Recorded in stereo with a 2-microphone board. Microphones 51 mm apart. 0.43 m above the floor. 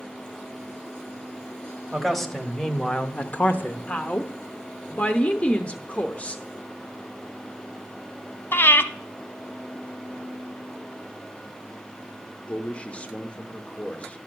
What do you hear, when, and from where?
1.9 s a man speaking: centre (ahead or behind), 1.7 m; by 3.8 s 35° left (ahead or behind), 1.0 m
3.9 s a woman speaking: 25° left (ahead or behind), 0.8 m
8.5 s breathing: 55° left (ahead or behind), 0.7 m
12.5 s a man speaking: 25° left (ahead or behind), 0.8 m